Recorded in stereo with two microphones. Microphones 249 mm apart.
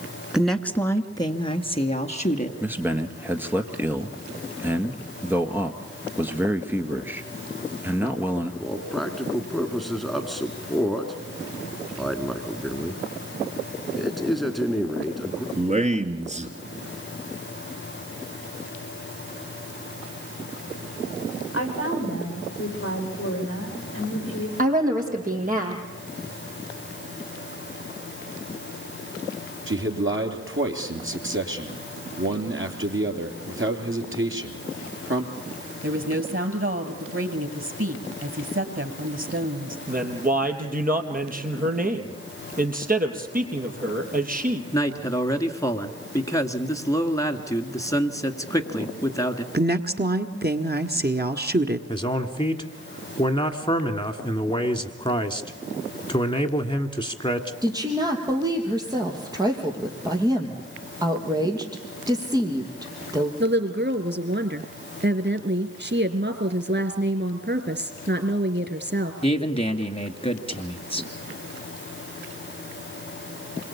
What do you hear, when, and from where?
0.3 s a woman speaking: centre (ahead or behind), 1.4 m; by 2.5 s 30° left (ahead or behind), 2.5 m
2.6 s a man speaking: 10° right (ahead or behind), 1.9 m
8.6 s a man speaking: centre (ahead or behind), 1.6 m
15.6 s a man speaking: 30° right (ahead or behind), 2 m
21.5 s a woman speaking: 55° left (ahead or behind), 9.5 m
24.6 s a woman speaking: 35° right (ahead or behind), 5.5 m
29.7 s a man speaking: 55° right (ahead or behind), 3 m
35.8 s a woman speaking: 55° right (ahead or behind), 2.5 m
39.9 s a woman speaking: 35° right (ahead or behind), 3.5 m
44.7 s a man speaking: 15° left (ahead or behind), 1.7 m
49.5 s a woman speaking: 40° right (ahead or behind), 1.6 m
51.9 s a man speaking: 20° left (ahead or behind), 1.7 m
57.6 s a woman speaking: 15° right (ahead or behind), 3 m
63.4 s a woman speaking: 45° right (ahead or behind), 2.5 m
69.2 s a man speaking: 25° left (ahead or behind), 1.9 m